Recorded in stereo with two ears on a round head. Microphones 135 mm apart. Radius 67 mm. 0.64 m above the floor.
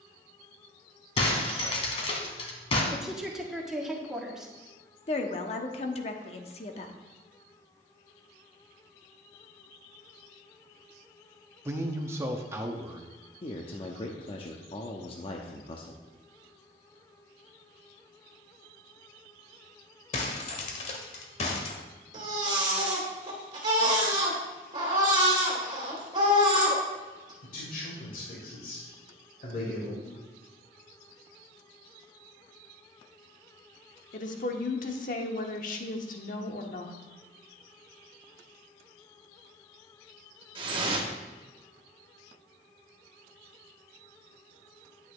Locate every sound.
1.2 s breaking glass: 40° left (ahead or behind), 1.9 m
2.9 s a woman speaking: 5° right (ahead or behind), 1.6 m
5.1 s a woman speaking: 40° left (ahead or behind), 1.0 m
11.7 s a man speaking: 20° right (ahead or behind), 0.9 m
13.4 s a man speaking: 35° left (ahead or behind), 0.8 m
20.1 s breaking glass: 45° left (ahead or behind), 1.3 m
22.1 s a baby crying: 30° right (ahead or behind), 2 m
27.4 s a man speaking: 60° left (ahead or behind), 3 m
34.1 s a woman speaking: 60° left (ahead or behind), 1.2 m
40.5 s dripping: 35° right (ahead or behind), 1.3 m